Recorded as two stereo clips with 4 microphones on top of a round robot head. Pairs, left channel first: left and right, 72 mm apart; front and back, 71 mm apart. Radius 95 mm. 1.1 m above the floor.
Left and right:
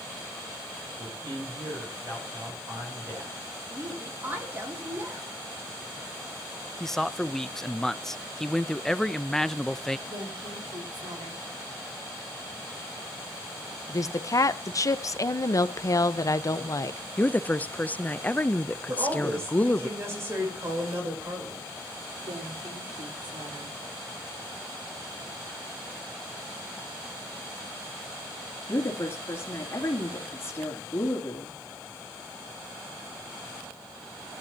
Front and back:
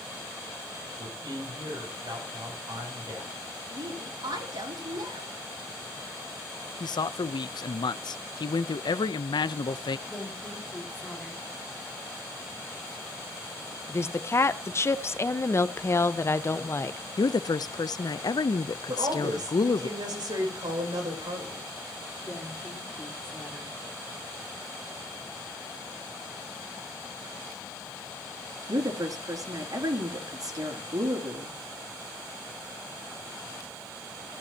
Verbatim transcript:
fifteen years without on deck. I don't know. He sought for weeks and months. He went through every imaginable thing. It is the cat, the chips, and the milk pail that I don't like. You're the first person I ever knew that could scare a ghoul away. It's necessary to call another party. You're the first person I ever knew that could scare a ghoul away.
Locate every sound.
1.0 s a man speaking: 145° right, 8 m
3.7 s a woman speaking: 155° right, 3 m
6.8 s a man speaking: 5° left, 0.8 m
10.1 s a woman speaking: 80° right, 5 m
13.9 s a woman speaking: 50° left, 1.2 m
17.2 s a woman speaking: 20° left, 0.8 m
18.9 s a woman speaking: 150° right, 4.5 m
22.2 s a woman speaking: 80° right, 4.5 m
28.7 s a woman speaking: 150° left, 3 m